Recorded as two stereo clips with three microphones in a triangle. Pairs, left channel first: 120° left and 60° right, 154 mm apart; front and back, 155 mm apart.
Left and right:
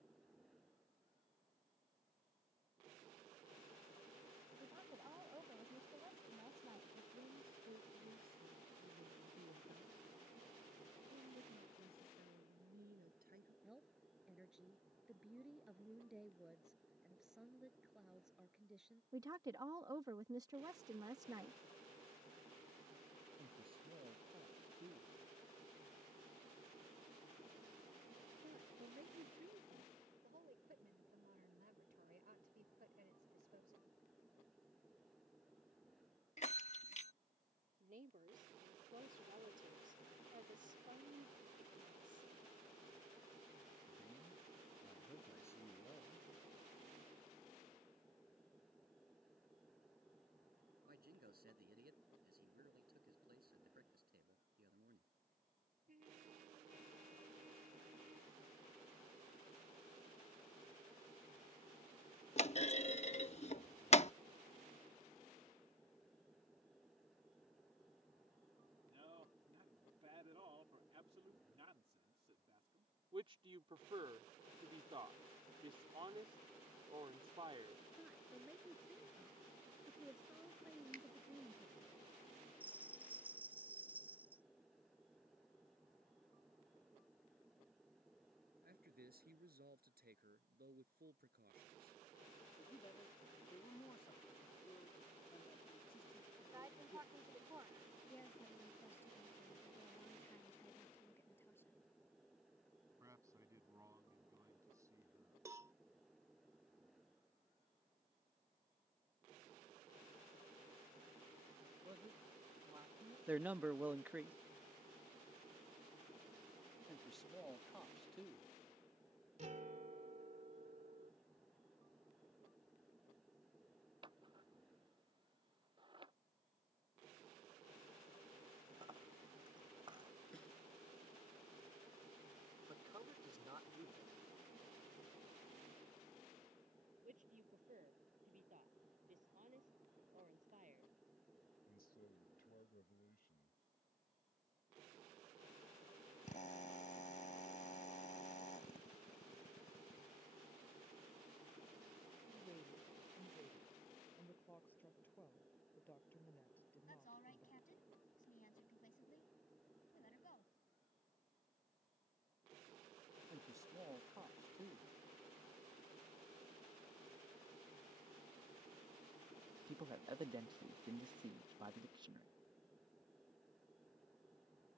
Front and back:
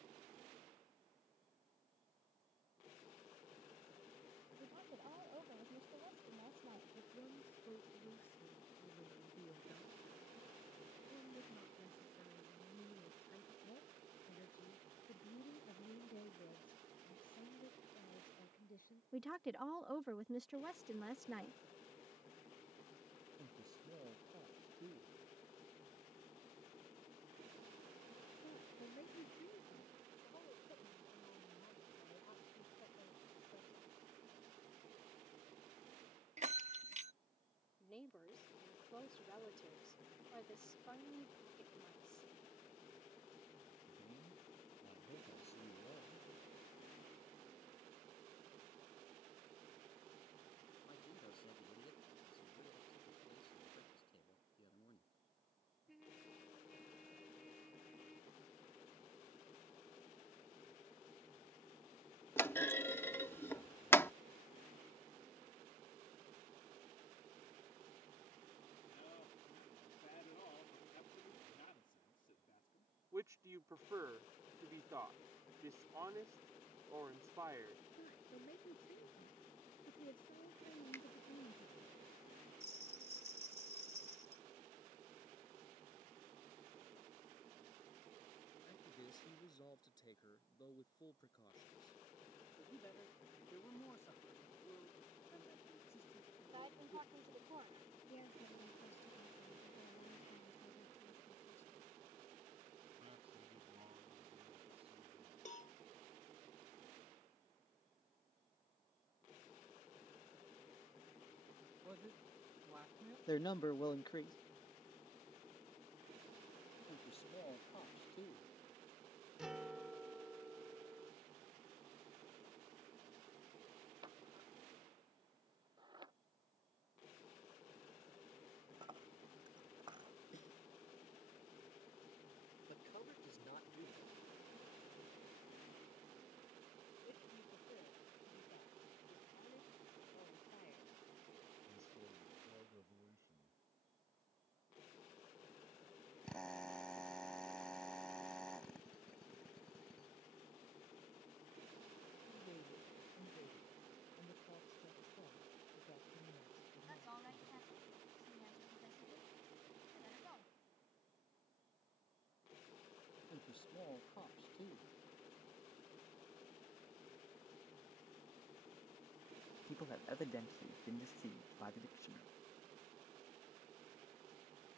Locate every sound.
4.6 s a woman speaking: 130° right
7.0 s a woman speaking: 75° right
13.6 s a woman speaking: 25° left
19.1 s a woman speaking: 95° right
23.4 s a man speaking: 115° right
28.4 s a woman speaking: 30° right
30.2 s a woman speaking: 50° right
36.4 s a bell: 150° left
37.8 s a woman speaking: 85° right
43.9 s a man speaking: 45° left
50.9 s a man speaking: 55° right
55.9 s a trumpet: 90° right
62.4 s a clunk: 75° left
68.9 s a man speaking: 15° right
73.1 s a man speaking: 110° right
78.0 s a woman speaking: 25° left
80.9 s a finger snap: 75° right
82.6 s a bell: 140° right
88.6 s a man speaking: 65° right
92.5 s a man speaking: 70° left
96.5 s a woman speaking: 130° right
98.1 s a woman speaking: 45° left
103.0 s a man speaking: 130° right
105.5 s a cowbell: 5° left
111.8 s a man speaking: 105° right
113.3 s a man speaking: 10° left
116.9 s a man speaking: 30° left
119.4 s a guitar: 95° right
124.0 s scissors: 120° right
128.7 s a dropped coin: 120° right
130.3 s a snare drum: 35° left
132.7 s a man speaking: straight ahead
137.0 s a man speaking: 25° right
141.7 s a man speaking: 110° left
146.2 s a drill: 85° left
152.3 s a woman speaking: 40° left
156.9 s a woman speaking: 90° left
163.3 s a man speaking: 5° right
169.7 s a man speaking: 50° right